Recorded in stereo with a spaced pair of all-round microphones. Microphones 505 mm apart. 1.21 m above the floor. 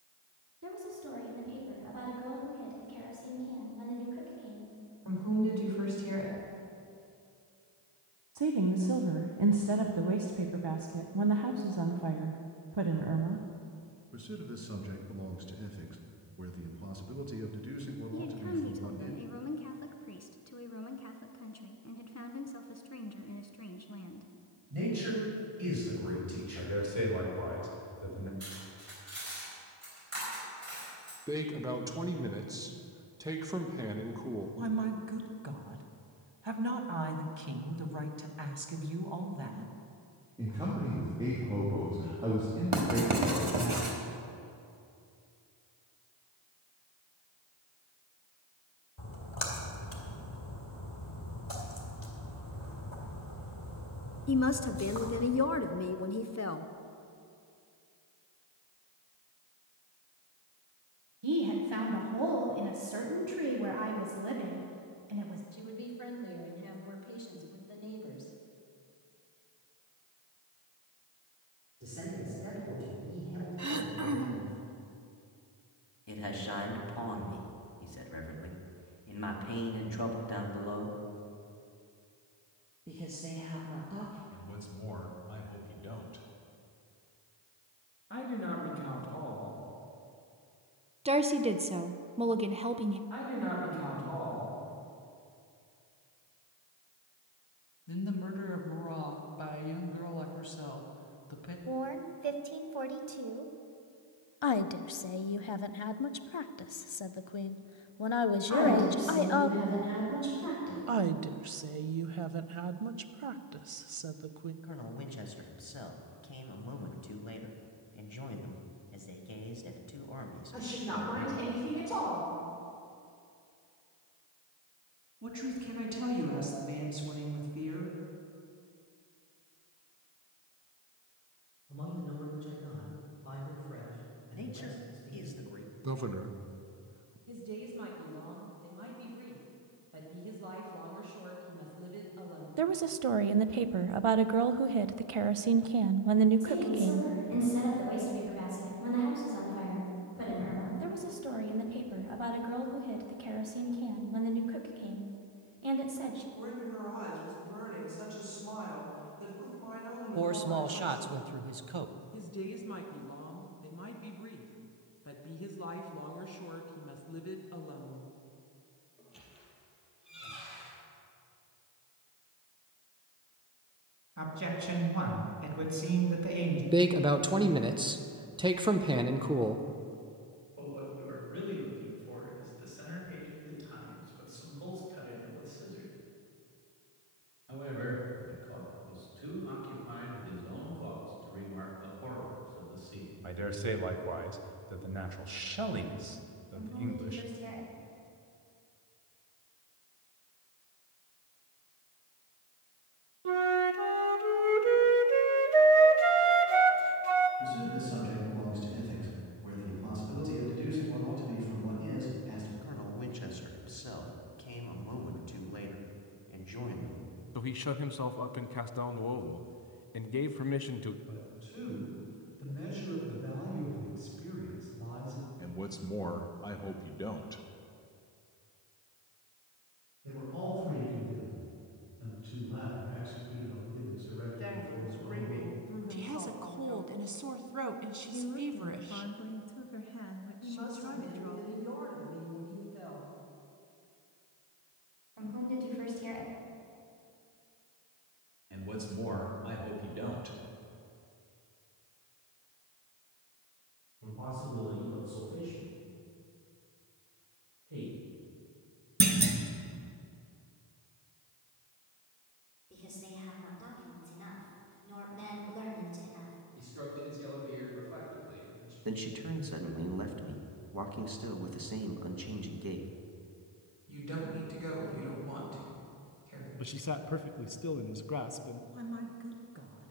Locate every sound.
0.6 s a woman speaking: 35° right (ahead or behind), 3 m; by 4.7 s 45° right (ahead or behind), 5 m
5.0 s a woman speaking: 65° right (ahead or behind), 3.5 m
8.3 s a woman speaking: 50° right (ahead or behind), 0.7 m
14.1 s a man speaking: 25° right (ahead or behind), 1.3 m
18.1 s a woman speaking: 30° left (ahead or behind), 0.8 m
24.7 s a man speaking: 90° right, 5 m
26.6 s a man speaking: 85° left, 3.5 m
28.4 s cutlery clinking: 80° right, 4.5 m
31.3 s a man speaking: 5° right (ahead or behind), 1.1 m
34.6 s a woman speaking: 55° right (ahead or behind), 1.2 m
40.4 s a man speaking: 10° right (ahead or behind), 1.7 m
42.7 s writing: 70° right (ahead or behind), 1.5 m
49.0 s a splash: 65° left (ahead or behind), 2 m
54.3 s a woman speaking: 35° left (ahead or behind), 0.6 m
61.2 s a woman speaking: 55° right (ahead or behind), 1.1 m
65.5 s a woman speaking: 75° left (ahead or behind), 2.5 m
71.8 s a man speaking: 35° right (ahead or behind), 4.5 m
73.6 s throat clearing: 35° right (ahead or behind), 0.7 m
76.1 s a man speaking: 55° left (ahead or behind), 1.7 m
82.9 s a woman speaking: 10° right (ahead or behind), 1.5 m
84.3 s a man speaking: 70° left (ahead or behind), 2 m
88.1 s a man speaking: 25° left (ahead or behind), 2 m
91.0 s a woman speaking: 15° right (ahead or behind), 0.6 m
93.1 s a man speaking: 45° right (ahead or behind), 4.5 m
97.9 s a woman speaking: 60° left (ahead or behind), 1.2 m
101.7 s a woman speaking: 55° right (ahead or behind), 0.9 m
104.4 s a woman speaking: 60° left (ahead or behind), 0.6 m
108.5 s a woman speaking: 35° right (ahead or behind), 5 m
110.9 s a woman speaking: 80° right, 0.7 m
114.6 s a man speaking: 65° left (ahead or behind), 1.3 m
120.5 s a woman speaking: 5° left (ahead or behind), 3 m
125.2 s a woman speaking: 35° right (ahead or behind), 2 m
131.7 s a man speaking: 15° left (ahead or behind), 4 m
134.3 s a man speaking: 55° left (ahead or behind), 1.5 m
135.8 s a man speaking: 35° right (ahead or behind), 0.7 m
137.3 s a woman speaking: 75° right (ahead or behind), 1.8 m
142.6 s a woman speaking: 80° right, 0.6 m
146.4 s a woman speaking: 85° right, 5.5 m
150.8 s a woman speaking: 70° right (ahead or behind), 1.4 m
156.3 s a woman speaking: 40° right (ahead or behind), 4 m
160.2 s a man speaking: 65° right (ahead or behind), 0.7 m
162.1 s a woman speaking: 30° left (ahead or behind), 1.1 m
169.0 s a squeak: centre (ahead or behind), 3 m
174.2 s a man speaking: 35° right (ahead or behind), 2 m
176.7 s a man speaking: 10° right (ahead or behind), 0.7 m
180.6 s a man speaking: 80° right, 4.5 m
187.5 s a man speaking: 75° right (ahead or behind), 3.5 m
193.2 s a man speaking: 75° right (ahead or behind), 1.0 m
196.5 s a woman speaking: 55° right (ahead or behind), 3.5 m
203.2 s a flute: 80° right, 0.8 m
207.4 s a man speaking: 55° right (ahead or behind), 5.5 m
212.6 s a man speaking: 55° left (ahead or behind), 1.5 m
217.3 s a man speaking: 45° left (ahead or behind), 0.6 m
221.1 s a man speaking: 15° left (ahead or behind), 5.5 m
225.4 s a man speaking: 10° left (ahead or behind), 0.9 m
230.0 s a man speaking: 85° right, 5 m
234.4 s a woman speaking: 50° left (ahead or behind), 1.2 m
235.9 s a woman speaking: 35° right (ahead or behind), 0.7 m
238.1 s a woman speaking: 30° left (ahead or behind), 1.1 m
240.4 s a woman speaking: 80° left, 2.5 m
245.2 s a woman speaking: 55° right (ahead or behind), 3 m
248.5 s a man speaking: 50° right (ahead or behind), 2 m
254.0 s a man speaking: 80° right, 3.5 m
259.0 s a clunk: 20° right (ahead or behind), 1.3 m
262.7 s a woman speaking: 15° left (ahead or behind), 5 m
266.6 s a man speaking: 50° right (ahead or behind), 3.5 m
268.9 s a man speaking: 40° right (ahead or behind), 1.1 m
273.9 s a woman speaking: 90° right, 4 m
276.6 s a man speaking: 40° left (ahead or behind), 0.7 m
278.7 s a woman speaking: 25° right (ahead or behind), 1.3 m